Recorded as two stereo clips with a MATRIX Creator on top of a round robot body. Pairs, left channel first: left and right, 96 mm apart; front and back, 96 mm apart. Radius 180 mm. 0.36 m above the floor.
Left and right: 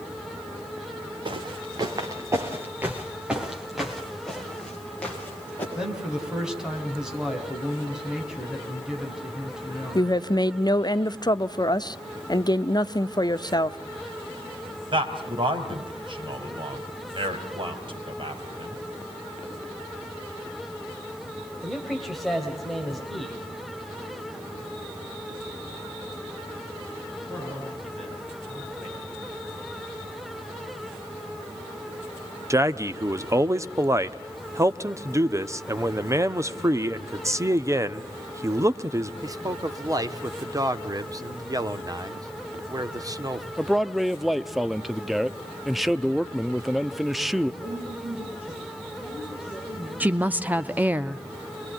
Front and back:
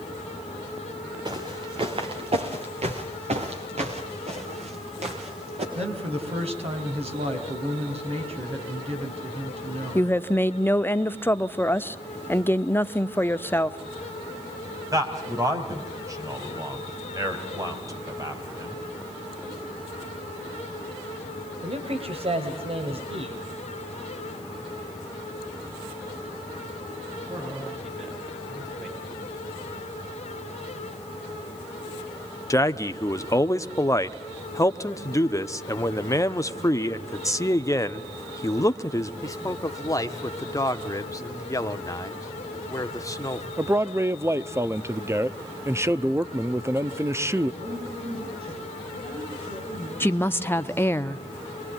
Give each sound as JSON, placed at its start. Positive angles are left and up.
{"t": 1.2, "sound": "footsteps", "azimuth_deg": -130, "distance_m": 3.0}
{"t": 5.8, "sound": "a man speaking", "azimuth_deg": -175, "distance_m": 4.5}
{"t": 9.9, "sound": "a woman speaking", "azimuth_deg": 60, "distance_m": 1.1}
{"t": 14.9, "sound": "a man speaking", "azimuth_deg": -125, "distance_m": 4.0}
{"t": 21.6, "sound": "a man speaking", "azimuth_deg": 180, "distance_m": 2.5}
{"t": 27.3, "sound": "a man speaking", "azimuth_deg": 175, "distance_m": 9.0}
{"t": 32.5, "sound": "a man speaking", "azimuth_deg": -45, "distance_m": 1.0}
{"t": 39.2, "sound": "a man speaking", "azimuth_deg": -50, "distance_m": 1.5}
{"t": 43.6, "sound": "a man speaking", "azimuth_deg": -175, "distance_m": 0.9}
{"t": 47.6, "sound": "a woman speaking", "azimuth_deg": -170, "distance_m": 9.5}
{"t": 50.0, "sound": "a woman speaking", "azimuth_deg": -35, "distance_m": 0.9}